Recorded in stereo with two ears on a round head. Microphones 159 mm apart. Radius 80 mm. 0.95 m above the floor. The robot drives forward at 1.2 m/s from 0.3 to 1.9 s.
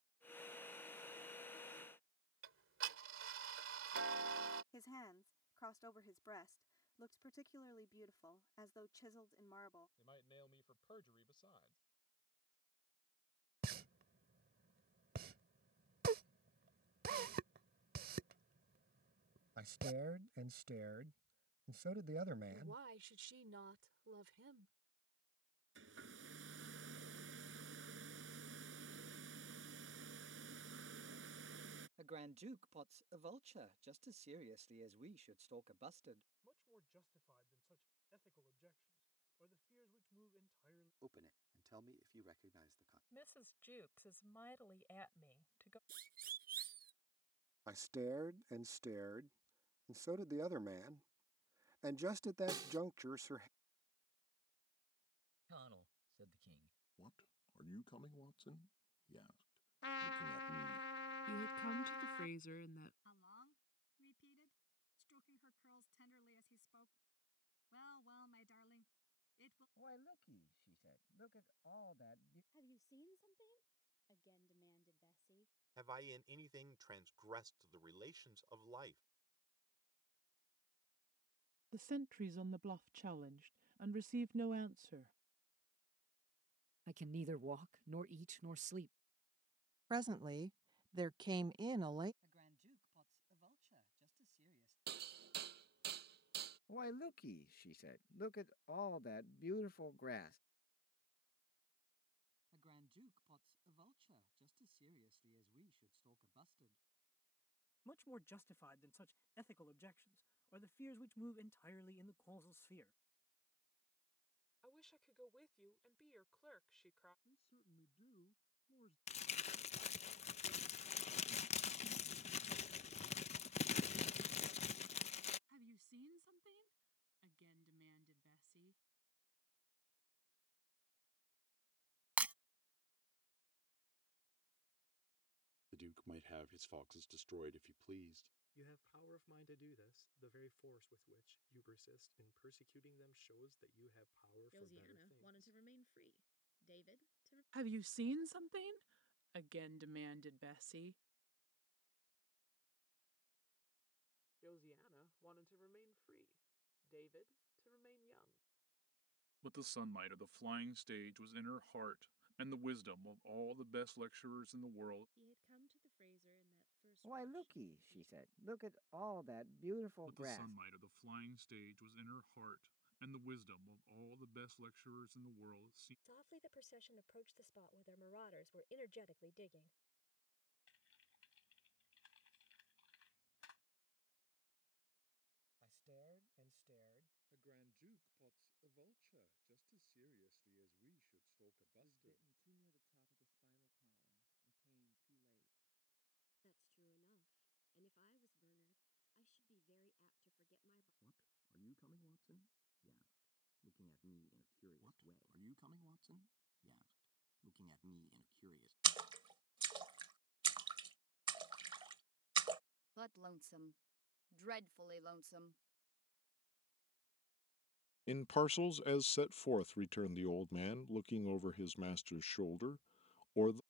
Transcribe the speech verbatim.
His hands, crossed over his breast, looked particularly beautiful, as though chiseled in marble. They might nail me for perjury besides. I stared and stared, and so did the other man. Why should she not love him? A Grand Duke pots a vulture just as seriously as we should stalk a bustard. Much more justified than such ethical objections are the fears which move entirely... Open it and tell me if you recognize the cut. Missus Jukes is mightily at me to go... I stared and stared, and so did the other man. And just at that juncture, Sir... Connell, said the king. What? Are you coming, Watson? He asked, looking at me. You had come to the Fraser in that... Along? He repeated, stroking her curls tenderly as he spoke. Well, well, my darling, it will... Why, looky, she said. Look at all that... Be Have you seen something? Again demanded Bessie. Have I in anything transgressed the relations of life? The sentries on the bluff challenged, and received no answer. I can neither walk, nor eat, nor sleep. Presently, there came in a late... A Grand Duke pots a vulture, just as serious. Why, looky, she said. Look at all that beautiful grass. A Grand Duke pots a vulture, just as seriously as we should stalk a bustard. Much more justified than such ethical objections are the fears which move entirely in the causal sphere. I wish I could go with you and be your clerk, she cried. I certainly do. More's... Have you seen something? Again demanded Bessie. The Duke might have his foxes destroyed if he pleased. You have power of mind to do this. The very force with which you persist in persecuting them shows that you have power for better things. Wanted to remain free. David, to re Have you seen something? Again demanded Bessie. Josiana wanted to remain free. David, to remain young. But the sunlight of the flying stage was in her heart, and the wisdom of all the best lecturers in the world. He had come to the Fraser in that first... Why, looky, she said. Look at all that beautiful but grass. But the sunlight of the flying stage was in her heart, and the wisdom of all the best lecturers in the world. See Softly the procession approached the spot where their marauders were energetically digging. I stared and stared. A Grand Duke pots a vulture just as seriously as we should stalk a bustard. He's bitten too near the top of the spinal column and came too late. That's true enough. And if I was Bernard, I should be very apt to forget my... What? Are you coming, Watson? He asked, looking at me in a curious what? way. Are you coming, Watson? He asked, looking at me in a curious... But lonesome. Dreadfully lonesome. In parcels as set forth, returned the old man, looking over his master's shoulder, or the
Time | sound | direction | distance
2.4 | ticking | 80° right | ?
4.7 | a woman speaking | 20° left (ahead or behind) | ?
10.0 | a man speaking | 25° left (ahead or behind) | ?
13.6 | a pop | 55° right (ahead or behind) | ?
19.6 | a man speaking | 55° right (ahead or behind) | ?
22.5 | a woman speaking | 75° right (ahead or behind) | ?
25.8 | a hair dryer | 75° right (ahead or behind) | ?
32.0 | a man speaking | 40° right (ahead or behind) | ?
36.4 | a man speaking | centre (ahead or behind) | ?
41.0 | a man speaking | 25° right (ahead or behind) | ?
43.1 | a woman speaking | 10° left (ahead or behind) | ?
45.9 | a siren | 55° right (ahead or behind) | ?
47.7 | a man speaking | 20° right (ahead or behind) | ?
52.5 | a snare drum | 25° right (ahead or behind) | ?
55.5 | a man speaking | 75° right (ahead or behind) | ?
57.0 | a man speaking | 25° left (ahead or behind) | ?
59.8 | a trumpet | 70° left (ahead or behind) | ?
61.3 | a woman speaking | 50° left (ahead or behind) | ?
63.0 | a woman speaking | 65° left (ahead or behind) | ?
69.8 | a man speaking | 65° left (ahead or behind) | ?
72.5 | a woman speaking | 20° left (ahead or behind) | ?
75.8 | a man speaking | 25° right (ahead or behind) | ?
81.7 | a woman speaking | 50° right (ahead or behind) | ?
86.9 | a man speaking | 40° right (ahead or behind) | ?
89.9 | a woman speaking | 25° right (ahead or behind) | ?
92.2 | a man speaking | 40° right (ahead or behind) | ?
94.9 | hammering | 65° right (ahead or behind) | ?
96.7 | a man speaking | 55° left (ahead or behind) | ?
102.5 | a man speaking | 30° right (ahead or behind) | ?
107.8 | a man speaking | 15° left (ahead or behind) | ?
114.6 | a woman speaking | centre (ahead or behind) | ?
117.2 | a man speaking | 35° left (ahead or behind) | ?
119.1 | crumpling | 40° left (ahead or behind) | ?
125.5 | a woman speaking | 65° right (ahead or behind) | ?
132.2 | breaking glass | 10° right (ahead or behind) | ?
135.7 | a man speaking | 40° right (ahead or behind) | ?
138.6 | a man speaking | 75° left (ahead or behind) | ?
144.5 | a woman speaking | 40° left (ahead or behind) | ?
147.5 | a woman speaking | 75° right (ahead or behind) | ?
154.4 | a woman speaking | 10° left (ahead or behind) | ?
159.4 | a man speaking | 60° right (ahead or behind) | ?
165.2 | a woman speaking | 40° right (ahead or behind) | ?
167.0 | a man speaking | 15° right (ahead or behind) | ?
170.1 | a man speaking | 55° right (ahead or behind) | ?
176.1 | a woman speaking | 45° left (ahead or behind) | ?
180.7 | typing on a keyboard | 85° left | ?
185.6 | a man speaking | 40° right (ahead or behind) | ?
187.3 | a man speaking | 55° right (ahead or behind) | ?
191.8 | a woman speaking | 50° right (ahead or behind) | ?
196.4 | a woman speaking | 40° left (ahead or behind) | ?
201.0 | a man speaking | 20° left (ahead or behind) | ?
204.8 | a man speaking | 30° right (ahead or behind) | ?
208.8 | a splash | 25° right (ahead or behind) | ?
213.0 | a woman speaking | 55° right (ahead or behind) | ?
218.1 | a man speaking | 35° left (ahead or behind) | ?